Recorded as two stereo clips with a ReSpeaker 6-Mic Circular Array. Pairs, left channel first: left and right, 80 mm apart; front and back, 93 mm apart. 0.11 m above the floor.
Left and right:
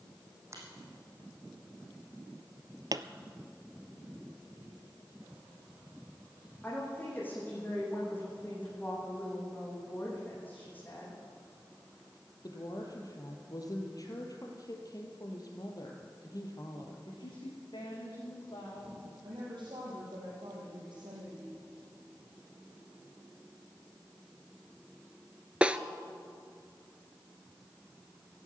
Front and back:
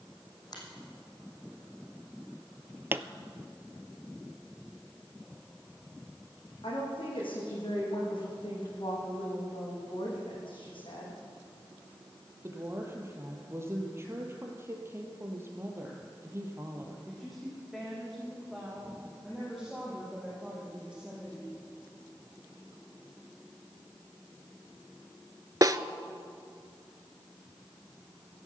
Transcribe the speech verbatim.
I don't think it's such a very wonderful thing to walk a little um, board fence, she said. The dwarf, in fact, was in the church when Kit came for his mother, and he followed. Did you see banners in the clouds? I never saw her, but I thought it would be seventy.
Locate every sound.
0.5 s a finger snap: 35° right, 4 m
2.9 s a pop: 115° right, 0.6 m
6.6 s a woman speaking: 20° left, 6.5 m
12.4 s a woman speaking: 125° left, 2.5 m
17.1 s a woman speaking: 90° left, 6.5 m
19.2 s a woman speaking: 85° right, 4.5 m
25.6 s a snare drum: 160° right, 0.5 m